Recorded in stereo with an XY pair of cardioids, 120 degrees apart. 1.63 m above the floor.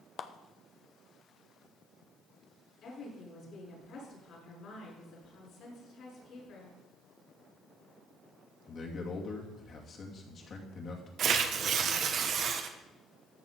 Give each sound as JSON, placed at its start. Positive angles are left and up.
{"t": 0.2, "sound": "a clap", "azimuth_deg": 55, "distance_m": 0.7}
{"t": 2.8, "sound": "a woman speaking", "azimuth_deg": 60, "distance_m": 6.0}
{"t": 8.7, "sound": "a man speaking", "azimuth_deg": 45, "distance_m": 2.5}
{"t": 11.2, "sound": "tearing paper", "azimuth_deg": -55, "distance_m": 1.1}